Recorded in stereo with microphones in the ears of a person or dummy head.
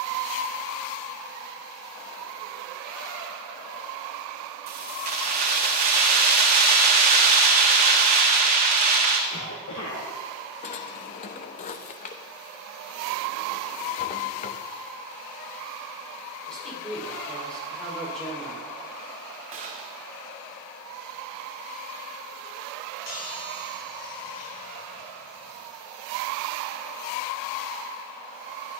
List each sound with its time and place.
4.7 s keys jangling: 45° right (ahead or behind), 1.2 m
9.3 s a cough: 80° left, 1.8 m
10.6 s a drawer: 40° left (ahead or behind), 0.5 m
16.5 s a woman speaking: 5° left (ahead or behind), 5.5 m
19.5 s a gunshot: 35° right (ahead or behind), 0.9 m
23.1 s a chime: 80° left, 5 m